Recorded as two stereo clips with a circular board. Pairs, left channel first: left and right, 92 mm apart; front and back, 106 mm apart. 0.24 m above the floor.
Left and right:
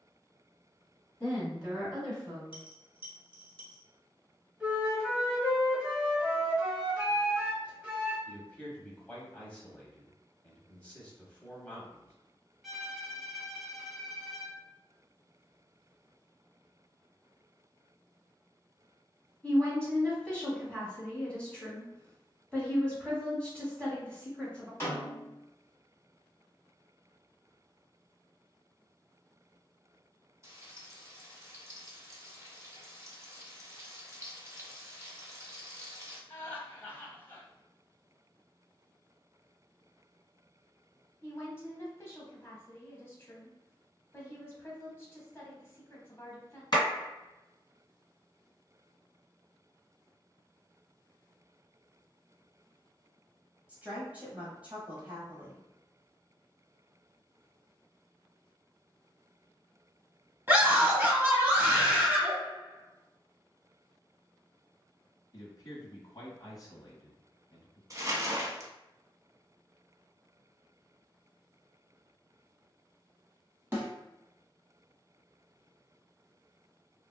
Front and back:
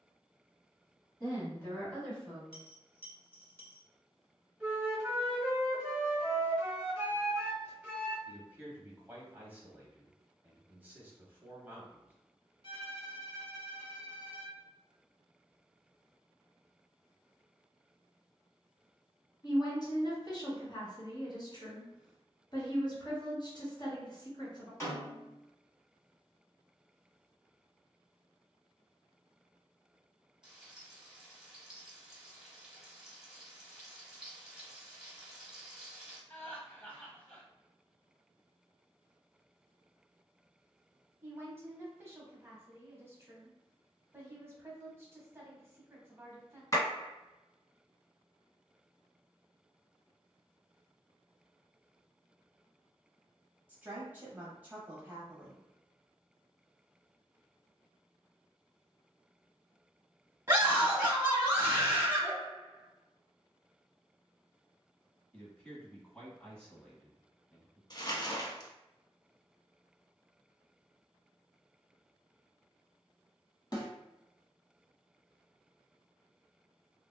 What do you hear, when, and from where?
1.2 s a woman speaking: straight ahead, 1.8 m; by 2.4 s 105° right, 1.8 m
2.5 s a dropped coin: 70° left, 1.0 m
4.6 s a flute: 130° right, 1.6 m
8.3 s a man speaking: 140° left, 1.1 m
12.6 s a violin: 5° right, 0.8 m
19.4 s a woman speaking: 15° left, 1.8 m
24.8 s a snare drum: 45° left, 1.8 m
30.4 s frying: 105° right, 1.0 m
36.3 s laughter: 60° left, 1.0 m
41.2 s a woman speaking: 135° left, 1.2 m
46.7 s a clap: 55° left, 1.8 m
53.7 s a woman speaking: 135° right, 1.3 m
60.5 s a scream: 135° right, 1.3 m
65.3 s a man speaking: 70° left, 1.6 m
67.9 s crumpling: 40° right, 0.6 m
73.7 s a snare drum: 30° right, 1.5 m